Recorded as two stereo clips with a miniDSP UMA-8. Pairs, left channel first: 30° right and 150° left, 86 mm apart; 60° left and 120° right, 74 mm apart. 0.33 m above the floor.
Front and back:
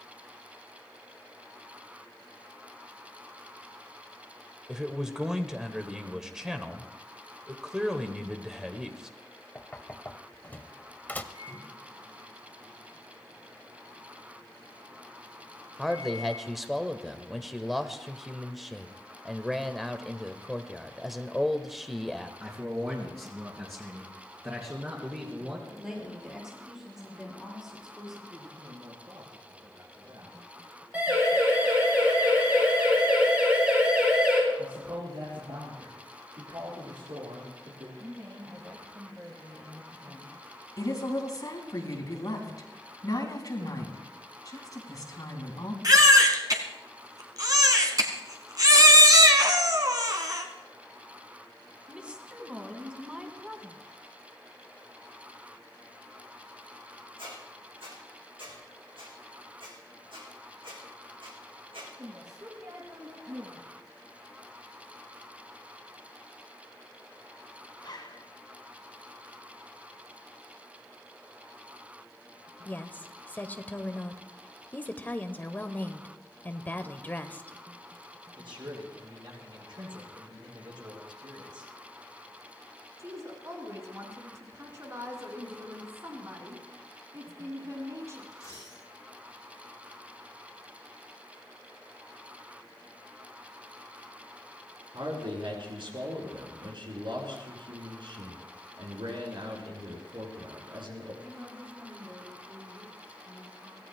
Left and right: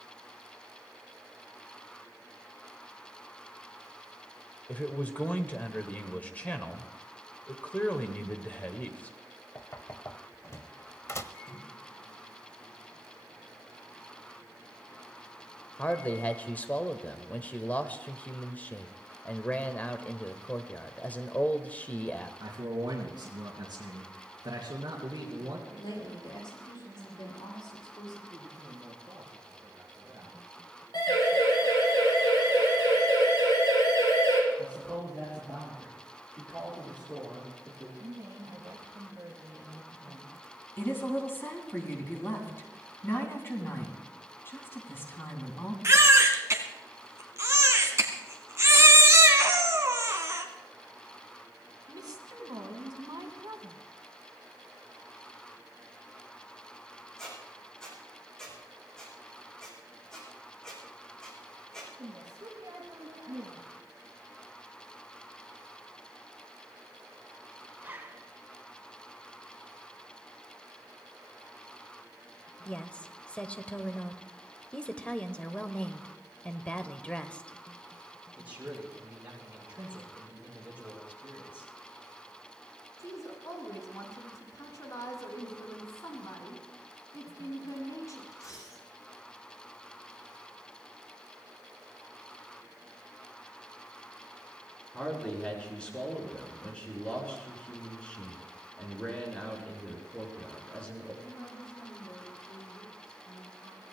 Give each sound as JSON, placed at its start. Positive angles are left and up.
{"t": 4.7, "sound": "a man speaking", "azimuth_deg": 80, "distance_m": 1.3}
{"t": 9.6, "sound": "knocking", "azimuth_deg": 30, "distance_m": 0.9}
{"t": 11.3, "sound": "a microwave", "azimuth_deg": 105, "distance_m": 9.0}
{"t": 15.8, "sound": "a man speaking", "azimuth_deg": 65, "distance_m": 1.0}
{"t": 22.4, "sound": "a man speaking", "azimuth_deg": -145, "distance_m": 3.0}
{"t": 25.7, "sound": "a woman speaking", "azimuth_deg": 65, "distance_m": 7.5}
{"t": 28.3, "sound": "a man speaking", "azimuth_deg": -170, "distance_m": 4.5}
{"t": 30.9, "sound": "a siren", "azimuth_deg": 80, "distance_m": 9.5}
{"t": 34.6, "sound": "a man speaking", "azimuth_deg": 130, "distance_m": 6.5}
{"t": 38.0, "sound": "a woman speaking", "azimuth_deg": -160, "distance_m": 2.0}
{"t": 40.8, "sound": "a woman speaking", "azimuth_deg": 10, "distance_m": 3.5}
{"t": 45.8, "sound": "a baby crying", "azimuth_deg": -165, "distance_m": 1.9}
{"t": 51.9, "sound": "a woman speaking", "azimuth_deg": -135, "distance_m": 2.5}
{"t": 57.2, "sound": "a squeak", "azimuth_deg": 140, "distance_m": 6.0}
{"t": 62.0, "sound": "a woman speaking", "azimuth_deg": -155, "distance_m": 4.0}
{"t": 67.8, "sound": "a zipper", "azimuth_deg": -55, "distance_m": 1.9}
{"t": 72.7, "sound": "a woman speaking", "azimuth_deg": 10, "distance_m": 0.9}
{"t": 78.4, "sound": "a man speaking", "azimuth_deg": 170, "distance_m": 8.5}
{"t": 83.0, "sound": "a woman speaking", "azimuth_deg": 100, "distance_m": 4.5}
{"t": 88.3, "sound": "a dropped coin", "azimuth_deg": 20, "distance_m": 9.0}
{"t": 94.9, "sound": "a man speaking", "azimuth_deg": 135, "distance_m": 5.0}
{"t": 101.2, "sound": "a woman speaking", "azimuth_deg": 80, "distance_m": 7.0}